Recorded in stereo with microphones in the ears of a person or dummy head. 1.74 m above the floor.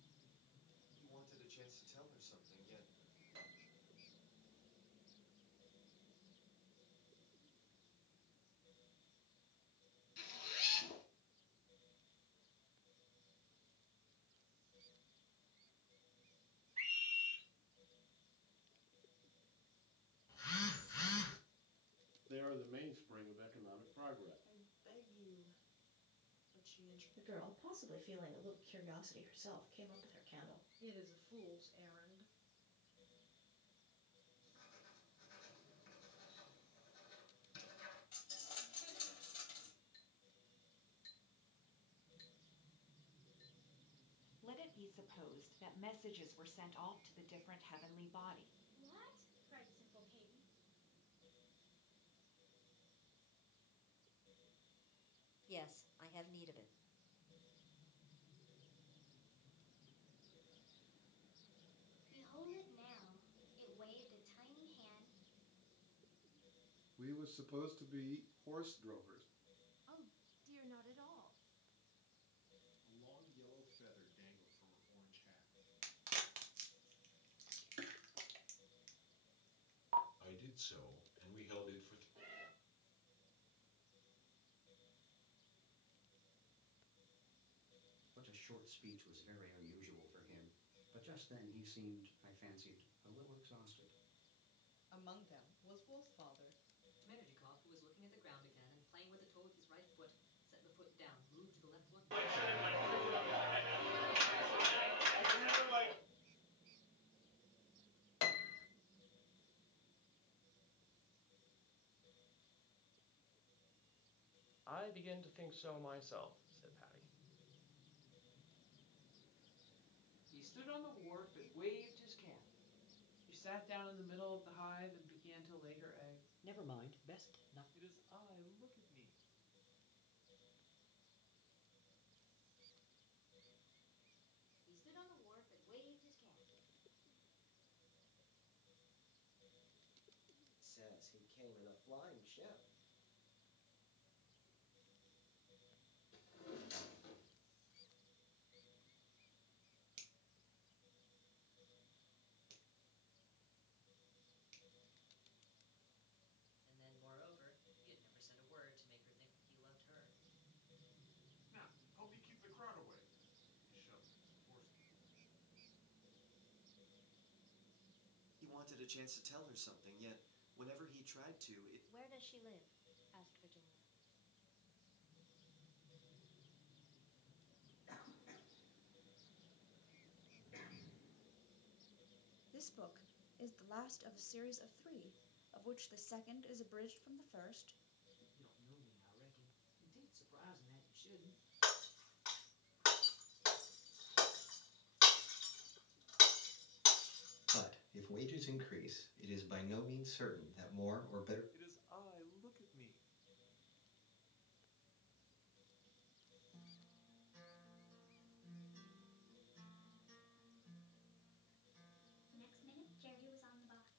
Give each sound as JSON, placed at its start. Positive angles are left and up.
{"t": 1.0, "sound": "a man speaking", "side_deg": 80, "distance_m": 2.5}
{"t": 3.4, "sound": "a piano", "side_deg": -70, "distance_m": 1.2}
{"t": 10.2, "sound": "a zipper", "side_deg": 55, "distance_m": 1.4}
{"t": 16.8, "sound": "a scream", "side_deg": -45, "distance_m": 2.5}
{"t": 20.3, "sound": "a phone buzzing", "side_deg": 10, "distance_m": 0.7}
{"t": 22.3, "sound": "a man speaking", "side_deg": -60, "distance_m": 1.1}
{"t": 24.4, "sound": "a woman speaking", "side_deg": 90, "distance_m": 1.8}
{"t": 27.2, "sound": "a woman speaking", "side_deg": -40, "distance_m": 0.9}
{"t": 30.8, "sound": "a woman speaking", "side_deg": -30, "distance_m": 1.1}
{"t": 34.4, "sound": "writing", "side_deg": 60, "distance_m": 3.0}
{"t": 38.1, "sound": "a dropped coin", "side_deg": 35, "distance_m": 1.5}
{"t": 39.9, "sound": "a clink", "side_deg": 75, "distance_m": 2.5}
{"t": 44.4, "sound": "a woman speaking", "side_deg": 30, "distance_m": 0.8}
{"t": 48.8, "sound": "a woman speaking", "side_deg": -30, "distance_m": 1.6}
{"t": 55.5, "sound": "a woman speaking", "side_deg": 15, "distance_m": 0.7}
{"t": 62.1, "sound": "a woman speaking", "side_deg": 70, "distance_m": 2.0}
{"t": 67.0, "sound": "a man speaking", "side_deg": -15, "distance_m": 0.6}
{"t": 69.9, "sound": "a woman speaking", "side_deg": -70, "distance_m": 0.5}
{"t": 72.8, "sound": "a man speaking", "side_deg": 65, "distance_m": 2.0}
{"t": 75.8, "sound": "a crack", "side_deg": -40, "distance_m": 0.6}
{"t": 80.2, "sound": "a man speaking", "side_deg": 70, "distance_m": 3.0}
{"t": 82.2, "sound": "a cat meowing", "side_deg": -30, "distance_m": 1.4}
{"t": 88.2, "sound": "a man speaking", "side_deg": -50, "distance_m": 1.3}
{"t": 94.9, "sound": "a woman speaking", "side_deg": 55, "distance_m": 1.4}
{"t": 97.0, "sound": "a man speaking", "side_deg": 70, "distance_m": 2.5}
{"t": 102.1, "sound": "a clap", "side_deg": -45, "distance_m": 1.8}
{"t": 108.2, "sound": "a piano", "side_deg": 80, "distance_m": 0.6}
{"t": 114.7, "sound": "a woman speaking", "side_deg": 0, "distance_m": 0.8}
{"t": 120.3, "sound": "a woman speaking", "side_deg": 65, "distance_m": 1.4}
{"t": 123.3, "sound": "a woman speaking", "side_deg": 25, "distance_m": 1.2}
{"t": 126.4, "sound": "a man speaking", "side_deg": 25, "distance_m": 0.6}
{"t": 127.7, "sound": "a man speaking", "side_deg": -10, "distance_m": 1.7}
{"t": 134.7, "sound": "a woman speaking", "side_deg": 60, "distance_m": 3.0}
{"t": 140.6, "sound": "a man speaking", "side_deg": 45, "distance_m": 1.6}
{"t": 146.1, "sound": "a drawer", "side_deg": 60, "distance_m": 3.0}
{"t": 150.0, "sound": "a finger snap", "side_deg": -55, "distance_m": 1.2}
{"t": 156.7, "sound": "a man speaking", "side_deg": 75, "distance_m": 2.5}
{"t": 161.5, "sound": "a man speaking", "side_deg": 65, "distance_m": 3.0}
{"t": 168.4, "sound": "a man speaking", "side_deg": -90, "distance_m": 0.9}
{"t": 171.9, "sound": "a woman speaking", "side_deg": 5, "distance_m": 0.7}
{"t": 177.9, "sound": "a cough", "side_deg": 60, "distance_m": 2.0}
{"t": 182.5, "sound": "a woman speaking", "side_deg": 85, "distance_m": 0.7}
{"t": 188.3, "sound": "a man speaking", "side_deg": 50, "distance_m": 2.5}
{"t": 191.6, "sound": "breaking glass", "side_deg": 55, "distance_m": 3.0}
{"t": 197.5, "sound": "a man speaking", "side_deg": 65, "distance_m": 2.0}
{"t": 201.5, "sound": "a man speaking", "side_deg": 10, "distance_m": 0.5}
{"t": 206.5, "sound": "a guitar", "side_deg": -25, "distance_m": 1.3}
{"t": 212.3, "sound": "a woman speaking", "side_deg": 70, "distance_m": 1.8}